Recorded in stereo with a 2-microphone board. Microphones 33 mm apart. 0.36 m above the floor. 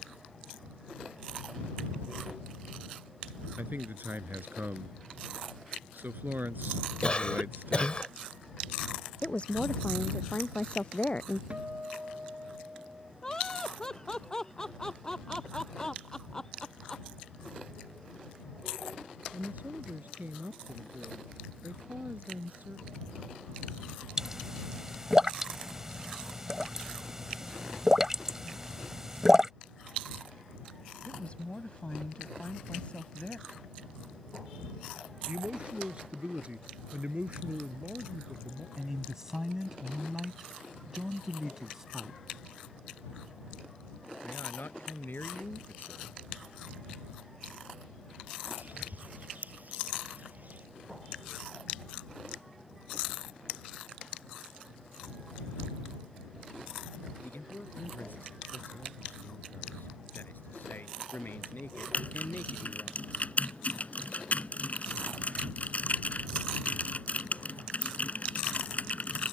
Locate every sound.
3.6 s a man speaking: 70° right (ahead or behind)
7.0 s a cough: 30° left (ahead or behind)
9.2 s a woman speaking: 30° left (ahead or behind)
11.5 s a guitar: 45° right (ahead or behind)
13.2 s laughter: 15° left (ahead or behind)
19.3 s a woman speaking: 60° right (ahead or behind)
24.2 s a pop: 15° right (ahead or behind)
31.1 s a woman speaking: 40° left (ahead or behind)
35.3 s a man speaking: 35° right (ahead or behind)
38.8 s a man speaking: 10° right (ahead or behind)
44.2 s a man speaking: 75° left (ahead or behind)
48.5 s a bird: 60° right (ahead or behind)
57.2 s a man speaking: 75° left (ahead or behind)
61.9 s typing on a keyboard: 50° left (ahead or behind)